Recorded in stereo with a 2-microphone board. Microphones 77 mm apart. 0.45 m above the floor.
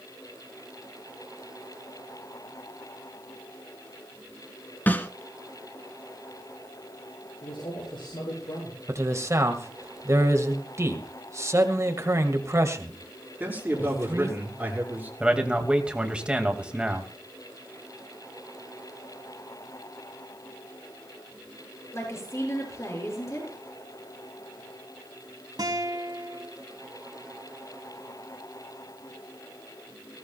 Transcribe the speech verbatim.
But to the south, there is a deep, suddenly occurring depression. Since the above was written, I have res- But I did not wait to understand all this now. Like a scene in a play, isn't it?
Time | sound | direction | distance
4.9 | a snare drum | 20° left (ahead or behind) | 1.1 m
7.4 | a man speaking | 75° left (ahead or behind) | 6.5 m
8.9 | a man speaking | 35° right (ahead or behind) | 1.9 m
13.4 | a man speaking | 20° right (ahead or behind) | 5.5 m
15.2 | a man speaking | 15° right (ahead or behind) | 2 m
21.9 | a woman speaking | 35° left (ahead or behind) | 7 m
25.6 | a guitar | 60° right (ahead or behind) | 3 m